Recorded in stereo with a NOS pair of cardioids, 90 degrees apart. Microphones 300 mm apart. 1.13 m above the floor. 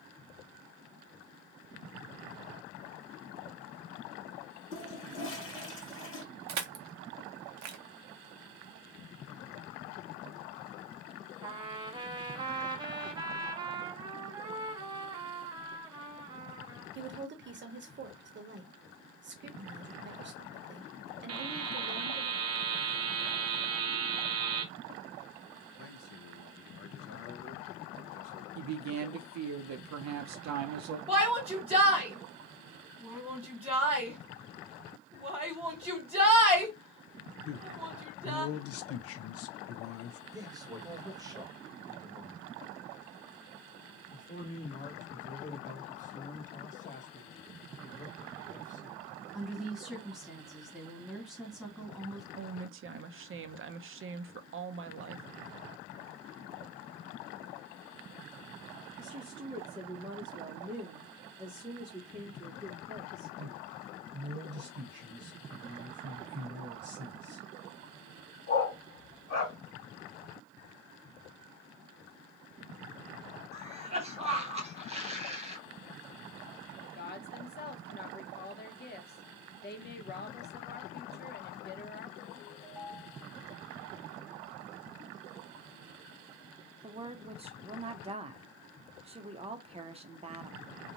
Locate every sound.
4.7 s a toilet flushing: 45° left, 1.4 m
6.5 s crushing: 65° right, 0.6 m
11.4 s a trumpet: 15° right, 0.7 m
16.9 s a woman speaking: 40° right, 0.9 m
21.3 s a buzzer: 55° right, 0.7 m
25.8 s a man speaking: 50° left, 0.8 m
28.6 s a woman speaking: 65° right, 0.6 m
31.1 s a shout: 5° right, 1.6 m
37.5 s a man speaking: 50° left, 0.5 m
40.3 s a man speaking: 10° right, 1.0 m
44.1 s a man speaking: 25° left, 1.4 m
49.3 s a woman speaking: straight ahead, 1.8 m
52.3 s a woman speaking: 45° right, 0.6 m
59.0 s a woman speaking: 15° right, 0.8 m
63.4 s a man speaking: 35° right, 1.0 m
68.5 s a dog barking: 50° left, 1.5 m
73.5 s a cough: 20° right, 1.0 m
76.8 s a woman speaking: 35° left, 0.8 m
82.4 s a ringtone: straight ahead, 1.7 m
86.8 s a woman speaking: 20° right, 0.8 m